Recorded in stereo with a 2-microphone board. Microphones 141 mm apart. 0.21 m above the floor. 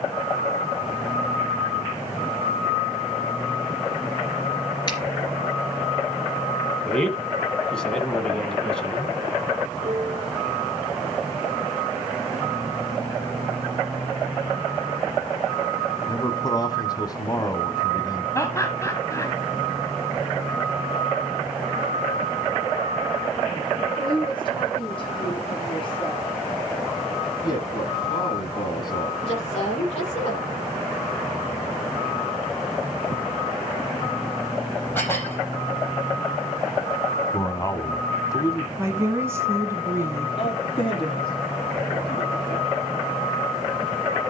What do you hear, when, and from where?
4.9 s a finger snap: 35° left (ahead or behind), 3 m
6.8 s a man speaking: 5° left (ahead or behind), 2.0 m
9.8 s a piano: 65° right (ahead or behind), 1.8 m
16.1 s a man speaking: 30° left (ahead or behind), 1.1 m
18.4 s laughter: 20° left (ahead or behind), 1.7 m
24.0 s a woman speaking: 40° left (ahead or behind), 9 m
27.4 s a man speaking: 35° left (ahead or behind), 7.5 m
29.2 s a woman speaking: 50° left (ahead or behind), 8 m
35.0 s dishes clattering: 15° left (ahead or behind), 5 m
37.3 s a man speaking: 25° left (ahead or behind), 1.1 m
38.8 s a woman speaking: 15° right (ahead or behind), 2 m
40.4 s a man speaking: 40° left (ahead or behind), 7.5 m